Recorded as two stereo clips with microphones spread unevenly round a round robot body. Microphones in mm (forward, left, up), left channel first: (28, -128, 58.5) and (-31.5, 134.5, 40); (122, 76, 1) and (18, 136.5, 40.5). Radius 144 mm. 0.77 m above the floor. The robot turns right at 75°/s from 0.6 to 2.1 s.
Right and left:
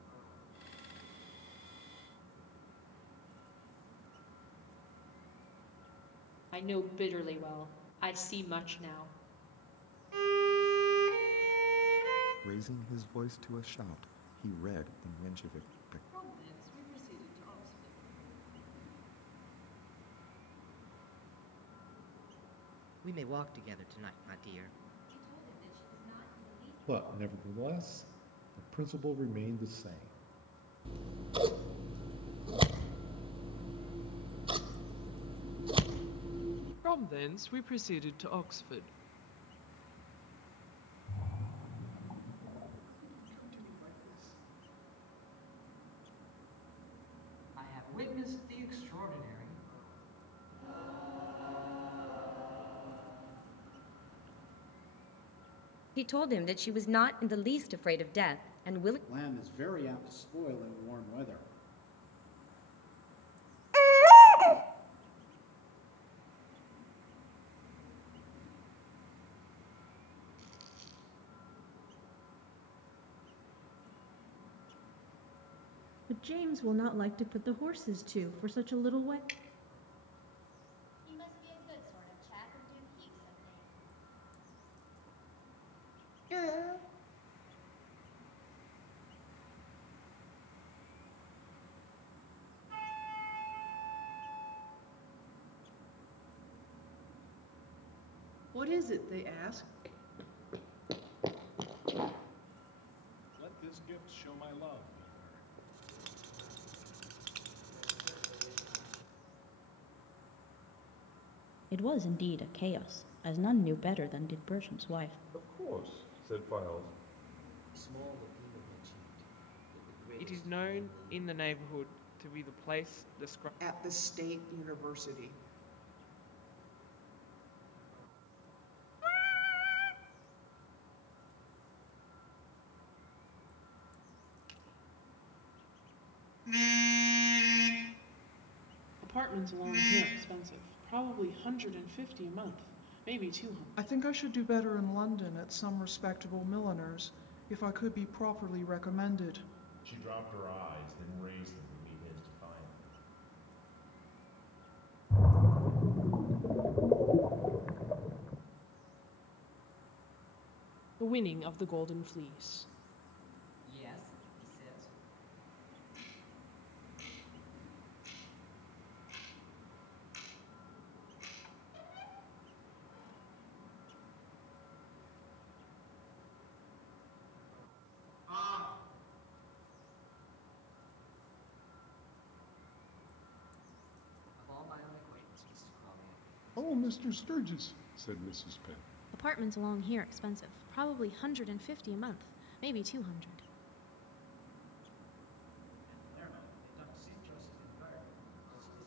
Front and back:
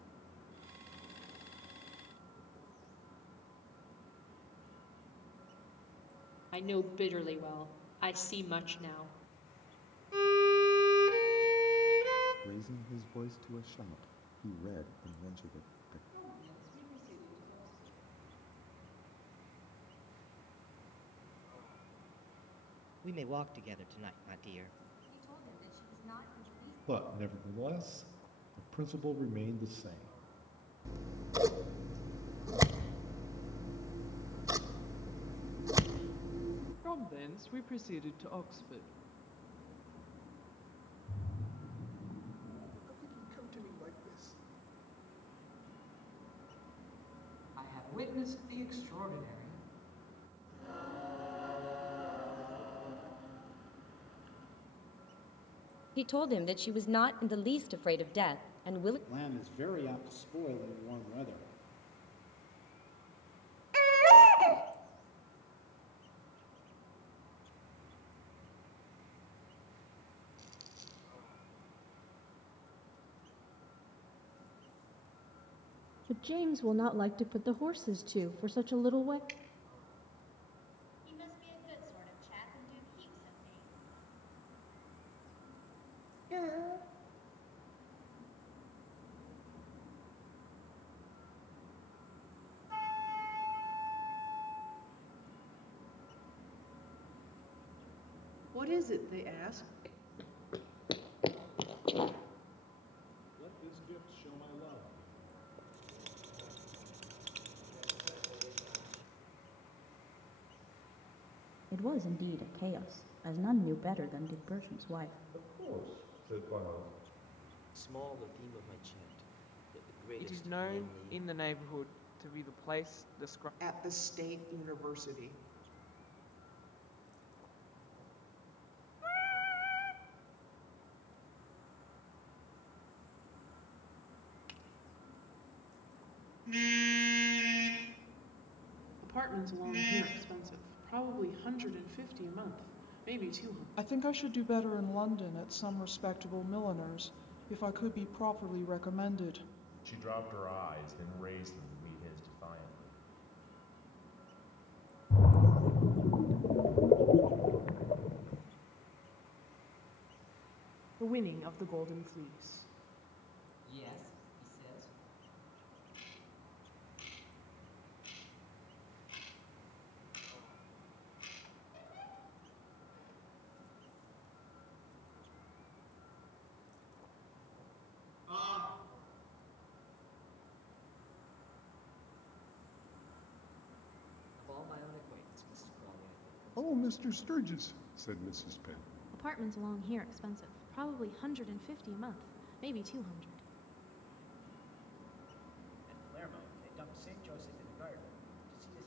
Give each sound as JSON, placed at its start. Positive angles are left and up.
{"t": 6.5, "sound": "a woman speaking", "azimuth_deg": -10, "distance_m": 1.8}
{"t": 10.1, "sound": "a violin", "azimuth_deg": 90, "distance_m": 2.0}
{"t": 12.4, "sound": "a man speaking", "azimuth_deg": -70, "distance_m": 0.7}
{"t": 16.1, "sound": "a woman speaking", "azimuth_deg": -160, "distance_m": 6.5}
{"t": 23.0, "sound": "a man speaking", "azimuth_deg": 125, "distance_m": 0.7}
{"t": 25.1, "sound": "a woman speaking", "azimuth_deg": 35, "distance_m": 5.5}
{"t": 26.9, "sound": "a man speaking", "azimuth_deg": 145, "distance_m": 1.3}
{"t": 30.9, "sound": "scissors", "azimuth_deg": 75, "distance_m": 1.1}
{"t": 36.8, "sound": "a woman speaking", "azimuth_deg": -95, "distance_m": 0.5}
{"t": 41.1, "sound": "a splash", "azimuth_deg": -95, "distance_m": 1.7}
{"t": 42.9, "sound": "a man speaking", "azimuth_deg": 80, "distance_m": 2.5}
{"t": 47.6, "sound": "a man speaking", "azimuth_deg": 90, "distance_m": 6.0}
{"t": 50.5, "sound": "singing", "azimuth_deg": 65, "distance_m": 5.5}
{"t": 56.0, "sound": "a woman speaking", "azimuth_deg": -25, "distance_m": 0.6}
{"t": 59.1, "sound": "a man speaking", "azimuth_deg": -20, "distance_m": 1.6}
{"t": 63.7, "sound": "a baby crying", "azimuth_deg": -175, "distance_m": 0.6}
{"t": 70.4, "sound": "crumpling", "azimuth_deg": 90, "distance_m": 4.5}
{"t": 76.1, "sound": "a woman speaking", "azimuth_deg": 85, "distance_m": 0.7}
{"t": 79.3, "sound": "dripping", "azimuth_deg": -170, "distance_m": 0.7}
{"t": 81.0, "sound": "a woman speaking", "azimuth_deg": 0, "distance_m": 6.0}
{"t": 86.3, "sound": "a child speaking", "azimuth_deg": -145, "distance_m": 1.0}
{"t": 92.7, "sound": "a flute", "azimuth_deg": 75, "distance_m": 1.8}
{"t": 98.5, "sound": "a woman speaking", "azimuth_deg": 155, "distance_m": 1.7}
{"t": 99.8, "sound": "running footsteps", "azimuth_deg": -160, "distance_m": 0.8}
{"t": 103.4, "sound": "a man speaking", "azimuth_deg": -85, "distance_m": 1.7}
{"t": 105.6, "sound": "writing", "azimuth_deg": 145, "distance_m": 0.8}
{"t": 111.7, "sound": "a woman speaking", "azimuth_deg": -130, "distance_m": 1.0}
{"t": 115.3, "sound": "a man speaking", "azimuth_deg": -170, "distance_m": 2.5}
{"t": 117.8, "sound": "a man speaking", "azimuth_deg": 45, "distance_m": 2.5}
{"t": 120.2, "sound": "a woman speaking", "azimuth_deg": -25, "distance_m": 0.6}
{"t": 123.6, "sound": "a woman speaking", "azimuth_deg": 160, "distance_m": 1.9}
{"t": 129.0, "sound": "singing", "azimuth_deg": -65, "distance_m": 0.9}
{"t": 134.5, "sound": "a finger snap", "azimuth_deg": 65, "distance_m": 2.5}
{"t": 136.5, "sound": "a car horn", "azimuth_deg": 180, "distance_m": 4.0}
{"t": 139.0, "sound": "a woman speaking", "azimuth_deg": 165, "distance_m": 1.7}
{"t": 143.8, "sound": "a woman speaking", "azimuth_deg": -30, "distance_m": 1.0}
{"t": 149.8, "sound": "a man speaking", "azimuth_deg": 30, "distance_m": 3.5}
{"t": 155.1, "sound": "a splash", "azimuth_deg": 0, "distance_m": 0.5}
{"t": 161.0, "sound": "a woman speaking", "azimuth_deg": -125, "distance_m": 0.7}
{"t": 163.7, "sound": "a man speaking", "azimuth_deg": 10, "distance_m": 5.0}
{"t": 165.9, "sound": "ticking", "azimuth_deg": 20, "distance_m": 9.5}
{"t": 171.4, "sound": "a squeak", "azimuth_deg": -40, "distance_m": 4.5}
{"t": 178.3, "sound": "a scream", "azimuth_deg": 115, "distance_m": 8.5}
{"t": 184.4, "sound": "a man speaking", "azimuth_deg": 110, "distance_m": 3.0}
{"t": 186.6, "sound": "a man speaking", "azimuth_deg": -5, "distance_m": 1.1}
{"t": 189.1, "sound": "a woman speaking", "azimuth_deg": -100, "distance_m": 0.5}
{"t": 195.9, "sound": "a man speaking", "azimuth_deg": 70, "distance_m": 5.0}